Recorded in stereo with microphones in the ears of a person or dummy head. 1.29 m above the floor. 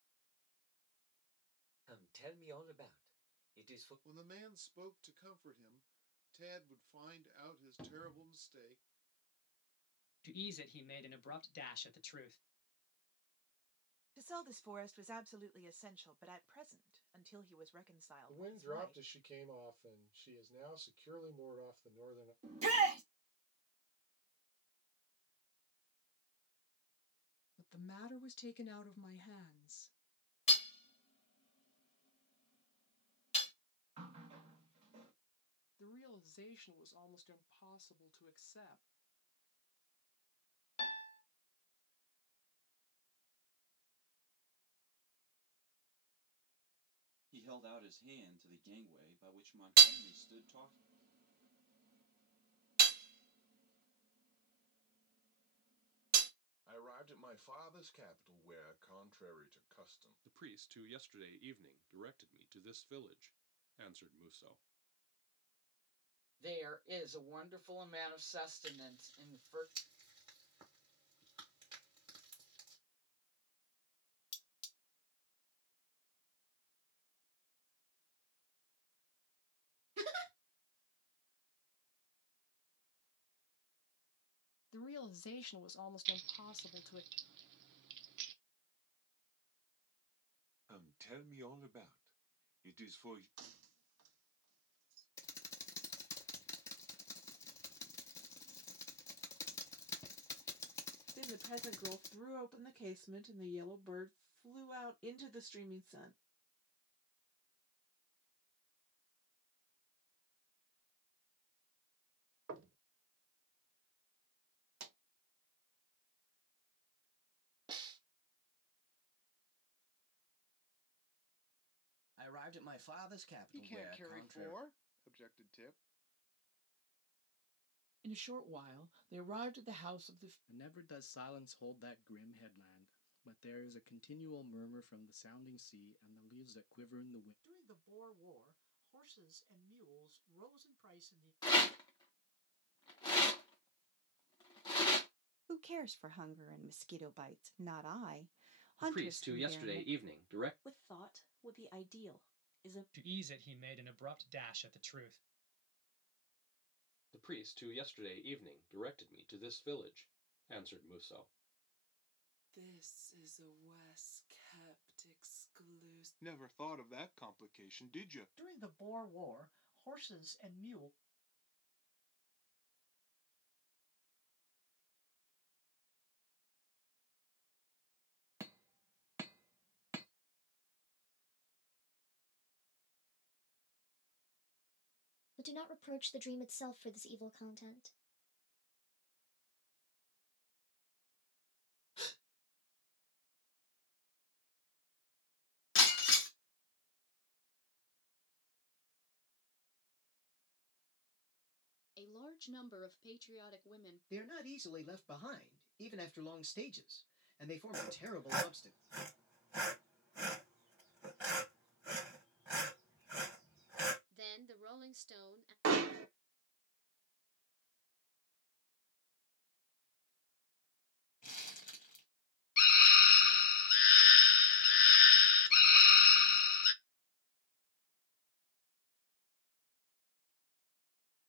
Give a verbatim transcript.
Come, tell me all about it. Is for when the man spoke to comfort him, Tad would find out his terrible mistake. To ease it, he made an abrupt dash at the truth. To sell this forest was absolutely essential, but at present, until he was reconciled. The wind dropped as she came off, and she is now securely moored off the northern... But the matter was taken out of my hands. The realization was almost impossible to accept. He held out his hand to the gangway by which Montgomery stood talking. I arrived at my father's capital where, contrary to custom... The priest who yesterday evening directed me to this village, answered Musso. There is a wonderful amount of sustenance in the first... The realization was almost impossible to... Um, tell me all about it. It is for... Then the peasant girl threw open the casement and the yellow bird flew out into the streaming sun. I arrived at my father's capital. He can't carry four, objected Tip. In a short while, they arrived at the house of the... Never does silence hold that grim headland, but there is a continual murmur from the sounding sea and the leaves that quiver in the wind. During the Boer War, horses and mules rose in price in the... Who cares for hunger and mosquito bites? Not I. The Hunters priest who yesterday evening direct... With thought, with the ideal, is a... To ease it, he made an abrupt dash at the truth. The priest who yesterday evening directed me to this village, answered Musso. This is a West-kept exclusive... Never thought of that complication, did you? During the Boer War, horses and mules... But do not reproach the dream itself for this evil content. A large number of patriotic women... They are not easily left behind, even after long stages, and they form a terrible obstacle. Then the Rolling Stone...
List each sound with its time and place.
1.9 s a man speaking: 10° right (ahead or behind), 1.4 m
4.0 s a man speaking: 35° right (ahead or behind), 0.7 m
7.8 s a cupboard door: 5° left (ahead or behind), 0.7 m
10.2 s a man speaking: 50° left (ahead or behind), 0.9 m
14.2 s a woman speaking: 5° right (ahead or behind), 0.6 m
18.3 s a man speaking: 10° right (ahead or behind), 1.4 m
22.4 s a shout: 30° right (ahead or behind), 1.2 m
27.6 s a woman speaking: 60° left (ahead or behind), 1.0 m
30.5 s hammering: 35° left (ahead or behind), 1.0 m
34.0 s a running tap: 35° right (ahead or behind), 0.9 m
35.8 s a woman speaking: 70° left (ahead or behind), 0.9 m
40.8 s a piano: 30° left (ahead or behind), 0.7 m
47.3 s a man speaking: 45° right (ahead or behind), 1.0 m
49.8 s hammering: 40° right (ahead or behind), 0.7 m
56.7 s a man speaking: centre (ahead or behind), 1.3 m
60.2 s a man speaking: 65° right (ahead or behind), 0.5 m
66.4 s a woman speaking: 20° right (ahead or behind), 1.4 m
68.6 s tearing paper: 15° right (ahead or behind), 1.6 m
74.3 s cutlery clinking: 25° left (ahead or behind), 0.9 m
80.0 s a giggle: 30° right (ahead or behind), 1.3 m
84.7 s a woman speaking: 80° left, 0.8 m
86.0 s keys jangling: 65° right (ahead or behind), 0.5 m
90.7 s a man speaking: 10° right (ahead or behind), 1.0 m
93.4 s keys jangling: 70° right (ahead or behind), 1.3 m
95.2 s typing on a keyboard: 15° left (ahead or behind), 0.6 m
101.2 s a woman speaking: 5° left (ahead or behind), 1.0 m
112.5 s knocking: 85° right, 0.8 m
114.8 s a pop: 55° right (ahead or behind), 1.4 m
117.7 s a snare drum: 25° right (ahead or behind), 0.6 m
122.2 s a man speaking: 75° right (ahead or behind), 1.2 m
123.5 s a man speaking: 5° left (ahead or behind), 0.5 m
128.0 s a woman speaking: 30° right (ahead or behind), 0.8 m
130.5 s a man speaking: 75° left (ahead or behind), 0.6 m
137.4 s a man speaking: 75° right (ahead or behind), 1.4 m
141.4 s a rattle: 25° left (ahead or behind), 0.7 m
145.5 s a woman speaking: 30° right (ahead or behind), 0.5 m
148.8 s a man speaking: 50° right (ahead or behind), 0.8 m
150.7 s a woman speaking: 20° left (ahead or behind), 0.9 m
152.9 s a man speaking: 50° right (ahead or behind), 0.7 m
157.1 s a man speaking: 10° left (ahead or behind), 0.8 m
162.5 s a woman speaking: 50° right (ahead or behind), 1.2 m
166.2 s a man speaking: centre (ahead or behind), 0.6 m
168.4 s a man speaking: centre (ahead or behind), 1.4 m
178.4 s hammering: 10° right (ahead or behind), 0.5 m
185.4 s a woman speaking: 35° left (ahead or behind), 0.7 m
192.0 s a gasp: 35° left (ahead or behind), 0.9 m
195.8 s breaking glass: 65° left (ahead or behind), 0.9 m
202.0 s a woman speaking: 20° left (ahead or behind), 0.7 m
204.1 s a man speaking: 10° left (ahead or behind), 1.1 m
207.7 s sawing: 5° right (ahead or behind), 1.5 m
214.1 s a woman speaking: 55° right (ahead or behind), 0.6 m
215.6 s hammering: 75° right (ahead or behind), 0.7 m
221.2 s crumpling: 45° left (ahead or behind), 1.1 m
222.6 s a scream: 50° left (ahead or behind), 0.9 m